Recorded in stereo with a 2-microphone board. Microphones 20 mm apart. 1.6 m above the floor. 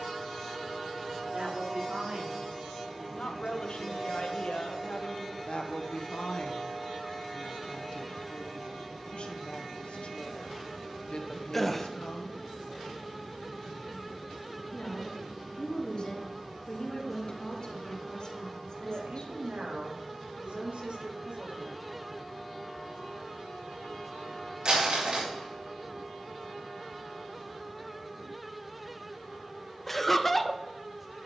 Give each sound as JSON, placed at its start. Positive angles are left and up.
{"t": 1.3, "sound": "a woman speaking", "side_deg": -75, "distance_m": 4.0}
{"t": 3.1, "sound": "a woman speaking", "side_deg": 80, "distance_m": 1.1}
{"t": 5.5, "sound": "a woman speaking", "side_deg": 80, "distance_m": 1.3}
{"t": 11.5, "sound": "a gasp", "side_deg": 15, "distance_m": 0.7}
{"t": 14.7, "sound": "a woman speaking", "side_deg": 75, "distance_m": 2.5}
{"t": 18.8, "sound": "a woman speaking", "side_deg": -80, "distance_m": 2.5}
{"t": 24.6, "sound": "crumpling", "side_deg": -50, "distance_m": 4.0}
{"t": 29.9, "sound": "laughter", "side_deg": 10, "distance_m": 0.7}